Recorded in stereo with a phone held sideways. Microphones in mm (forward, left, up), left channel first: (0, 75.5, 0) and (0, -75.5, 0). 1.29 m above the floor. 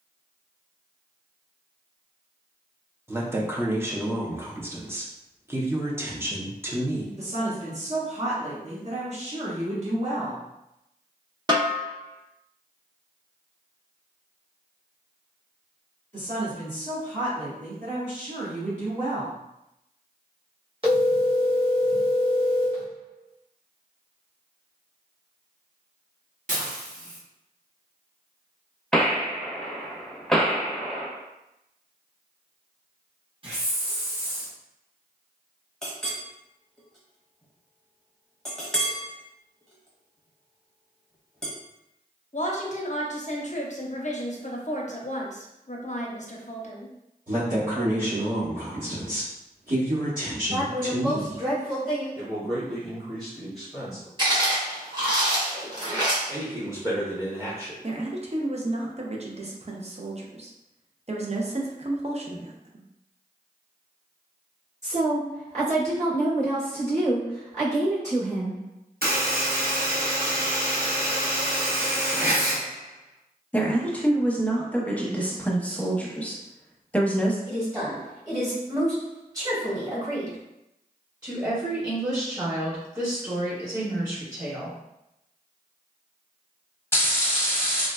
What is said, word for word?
Let the carnation alone, Constance. Give your attention to me. The sun has been so hot lately that I was sure you would do well. The sun has been so hot lately that I was sure you would do well. Washington ought to send troops and provisions for the forts at once, replied Mister Fulton. Let that carnation alone, Constance. Give your attention to me. That was the most dreadful thing. It will greatly increase the expense. Anything was better than inaction. Their attitude was not the rigid discipline of soldiers. There was no sense of compulsion about them. So, as I did not know what else to do, I gave it to him. Their attitude was not the rigid discipline of soldiers. There was no... It is done. It is most cheerfully agreed. To every English child, this story is a nursery tale.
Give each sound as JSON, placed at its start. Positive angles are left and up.
{"t": 3.1, "sound": "a woman speaking", "side_deg": -15, "distance_m": 0.5}
{"t": 7.2, "sound": "a woman speaking", "side_deg": -45, "distance_m": 0.7}
{"t": 11.5, "sound": "a snare drum", "side_deg": -30, "distance_m": 0.9}
{"t": 16.1, "sound": "a woman speaking", "side_deg": -50, "distance_m": 1.6}
{"t": 20.8, "sound": "a phone ringing", "side_deg": -35, "distance_m": 1.4}
{"t": 26.5, "sound": "dishes clattering", "side_deg": -55, "distance_m": 1.5}
{"t": 28.9, "sound": "a gunshot", "side_deg": 5, "distance_m": 0.6}
{"t": 33.4, "sound": "a hiss", "side_deg": -35, "distance_m": 1.1}
{"t": 35.8, "sound": "a clink", "side_deg": 5, "distance_m": 0.9}
{"t": 42.3, "sound": "a woman speaking", "side_deg": 50, "distance_m": 0.6}
{"t": 47.3, "sound": "a woman speaking", "side_deg": -60, "distance_m": 1.4}
{"t": 50.5, "sound": "a woman speaking", "side_deg": -25, "distance_m": 1.8}
{"t": 52.1, "sound": "a man speaking", "side_deg": -25, "distance_m": 1.6}
{"t": 54.2, "sound": "chewing", "side_deg": -30, "distance_m": 1.0}
{"t": 56.3, "sound": "a man speaking", "side_deg": -20, "distance_m": 0.9}
{"t": 57.8, "sound": "a woman speaking", "side_deg": -40, "distance_m": 0.6}
{"t": 64.8, "sound": "a woman speaking", "side_deg": -50, "distance_m": 2.0}
{"t": 69.0, "sound": "a buzzer", "side_deg": -70, "distance_m": 1.1}
{"t": 73.5, "sound": "a woman speaking", "side_deg": 10, "distance_m": 0.7}
{"t": 77.5, "sound": "a woman speaking", "side_deg": -25, "distance_m": 1.5}
{"t": 81.2, "sound": "a woman speaking", "side_deg": -20, "distance_m": 1.9}
{"t": 86.9, "sound": "frying", "side_deg": 15, "distance_m": 1.2}